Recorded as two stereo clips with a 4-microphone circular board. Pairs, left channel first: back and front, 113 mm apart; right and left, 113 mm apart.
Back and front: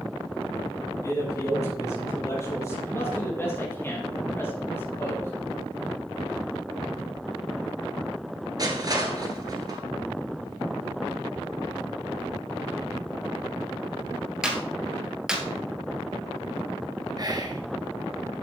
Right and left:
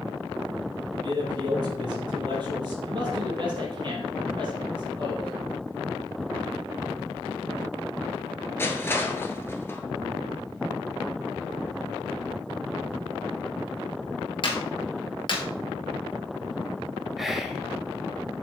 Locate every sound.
1.0 s a man speaking: 120° left, 3.5 m
2.9 s a man speaking: 115° left, 3.5 m
8.6 s crushing: 30° right, 1.3 m
14.4 s a clap: 85° right, 1.9 m
17.2 s whispering: 5° left, 1.5 m